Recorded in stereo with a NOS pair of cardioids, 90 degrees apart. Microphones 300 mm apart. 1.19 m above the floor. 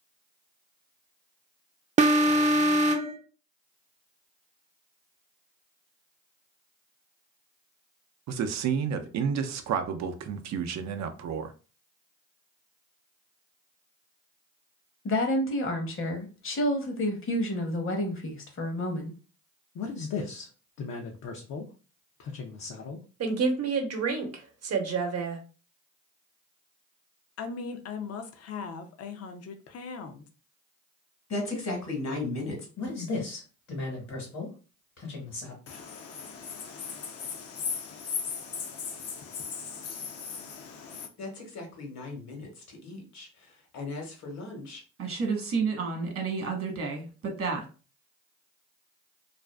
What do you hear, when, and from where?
2.0 s an alarm: 25° right, 0.5 m
8.3 s a man speaking: 65° right, 0.5 m
15.1 s a woman speaking: 45° left, 0.8 m
19.8 s a man speaking: 65° left, 0.6 m
23.2 s a woman speaking: 60° right, 0.8 m
27.4 s a woman speaking: 55° left, 0.5 m
31.3 s a woman speaking: 65° left, 1.2 m
32.8 s a man speaking: 65° left, 1.2 m
35.7 s a bird: 55° left, 0.5 m
41.2 s a woman speaking: 65° left, 1.1 m
45.0 s a woman speaking: 50° right, 1.1 m